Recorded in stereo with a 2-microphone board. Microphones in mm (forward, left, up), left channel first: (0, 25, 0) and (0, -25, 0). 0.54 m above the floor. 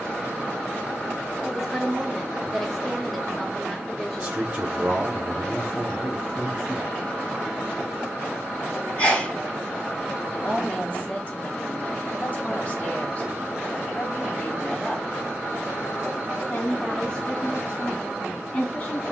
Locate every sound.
1.4 s a woman speaking: 5° left (ahead or behind), 0.6 m
4.2 s a man speaking: 30° right (ahead or behind), 0.7 m
9.0 s a sneeze: 30° left (ahead or behind), 1.7 m
10.3 s a woman speaking: 35° left (ahead or behind), 1.5 m
16.5 s a woman speaking: 25° left (ahead or behind), 1.1 m